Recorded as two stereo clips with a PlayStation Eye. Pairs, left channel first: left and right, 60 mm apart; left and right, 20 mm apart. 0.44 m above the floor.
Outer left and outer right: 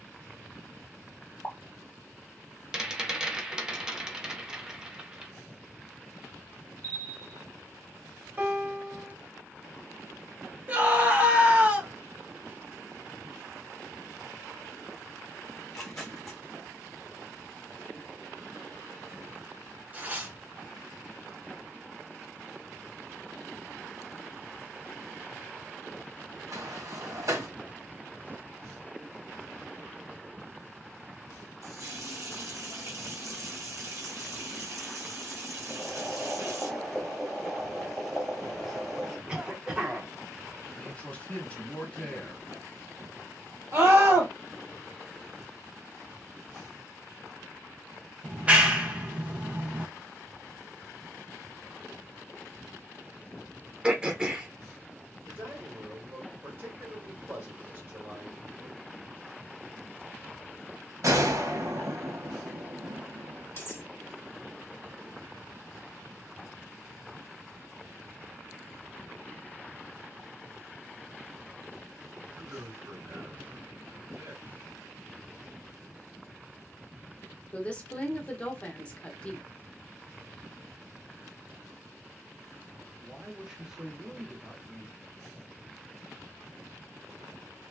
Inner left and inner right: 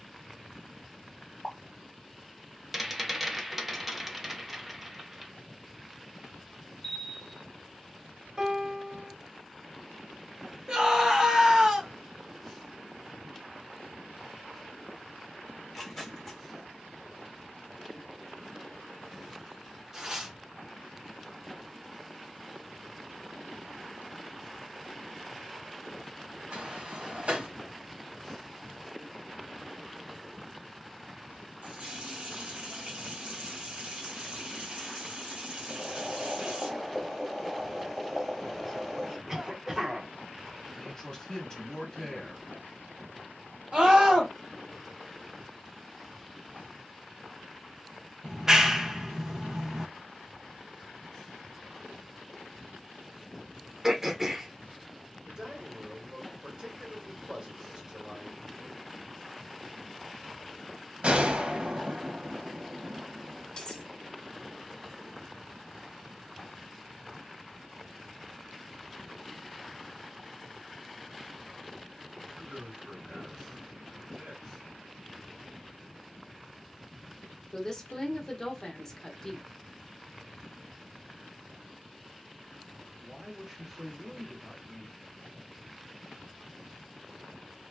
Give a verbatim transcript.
Trust him to your care. Oh! The dining room looked particularly pleasant this July evening. Will this fling of the Dolphins cut deep? Why was she so worried about you?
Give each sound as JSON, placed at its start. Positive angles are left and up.
{"t": 1.4, "sound": "a pop", "side_deg": 35, "distance_m": 0.7}
{"t": 2.7, "sound": "a rattle", "side_deg": -10, "distance_m": 0.6}
{"t": 6.8, "sound": "a bell", "side_deg": 20, "distance_m": 1.5}
{"t": 8.4, "sound": "a piano", "side_deg": -35, "distance_m": 0.8}
{"t": 10.7, "sound": "a scream", "side_deg": -25, "distance_m": 1.3}
{"t": 15.5, "sound": "tearing paper", "side_deg": 10, "distance_m": 1.4}
{"t": 19.9, "sound": "tearing paper", "side_deg": -30, "distance_m": 0.8}
{"t": 26.5, "sound": "a sliding door", "side_deg": -70, "distance_m": 1.2}
{"t": 31.6, "sound": "a running tap", "side_deg": -55, "distance_m": 1.5}
{"t": 35.7, "sound": "boiling", "side_deg": -5, "distance_m": 1.5}
{"t": 39.3, "sound": "a cough", "side_deg": -15, "distance_m": 1.0}
{"t": 40.8, "sound": "a man speaking", "side_deg": 25, "distance_m": 1.5}
{"t": 43.7, "sound": "a scream", "side_deg": -40, "distance_m": 1.7}
{"t": 48.2, "sound": "a clap", "side_deg": -20, "distance_m": 0.7}
{"t": 53.8, "sound": "throat clearing", "side_deg": -15, "distance_m": 0.7}
{"t": 55.3, "sound": "a man speaking", "side_deg": -40, "distance_m": 1.8}
{"t": 61.0, "sound": "a gunshot", "side_deg": -65, "distance_m": 0.6}
{"t": 63.6, "sound": "cutlery clinking", "side_deg": 40, "distance_m": 0.8}
{"t": 72.3, "sound": "a man speaking", "side_deg": -50, "distance_m": 1.6}
{"t": 77.5, "sound": "a woman speaking", "side_deg": 20, "distance_m": 0.9}
{"t": 83.0, "sound": "a woman speaking", "side_deg": -10, "distance_m": 0.8}